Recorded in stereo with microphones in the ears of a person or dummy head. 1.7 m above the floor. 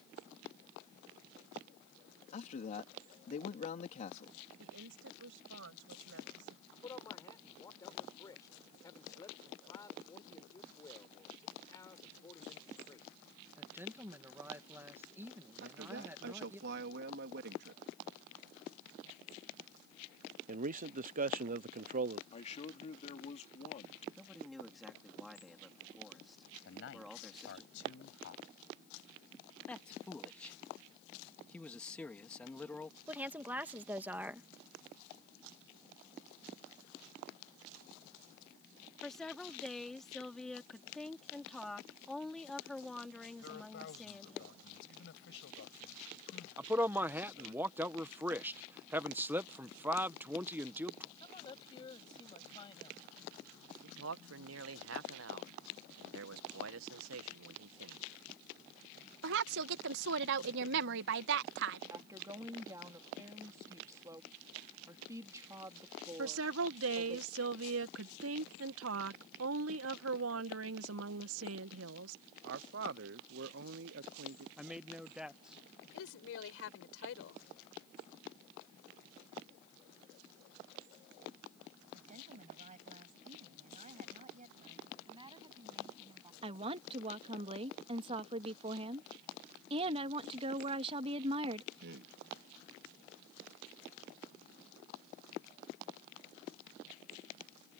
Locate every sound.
2.3 s a man speaking: 40° left (ahead or behind)
4.6 s a woman speaking: 75° right (ahead or behind)
6.7 s a man speaking: 20° left (ahead or behind)
13.6 s a woman speaking: 10° right (ahead or behind)
15.6 s a man speaking: 60° right (ahead or behind)
20.5 s a man speaking: 45° right (ahead or behind)
22.3 s a man speaking: 35° left (ahead or behind)
24.2 s a man speaking: centre (ahead or behind)
26.6 s a man speaking: 75° left (ahead or behind)
29.7 s a man speaking: 10° left (ahead or behind)
33.1 s a woman speaking: 5° right (ahead or behind)
39.0 s a woman speaking: centre (ahead or behind)
43.4 s a man speaking: 75° left (ahead or behind)
46.6 s a man speaking: 10° right (ahead or behind)
51.2 s a woman speaking: 30° left (ahead or behind)
53.8 s a man speaking: 80° right
59.2 s a woman speaking: 65° right (ahead or behind)
61.9 s a woman speaking: 15° right (ahead or behind)
66.2 s a woman speaking: 85° right
72.5 s a man speaking: 65° right (ahead or behind)
74.6 s a man speaking: 5° right (ahead or behind)
75.9 s a woman speaking: 80° left
81.9 s a woman speaking: 40° right (ahead or behind)
85.0 s a woman speaking: 25° right (ahead or behind)
86.4 s a woman speaking: 30° right (ahead or behind)
91.8 s a man speaking: 60° right (ahead or behind)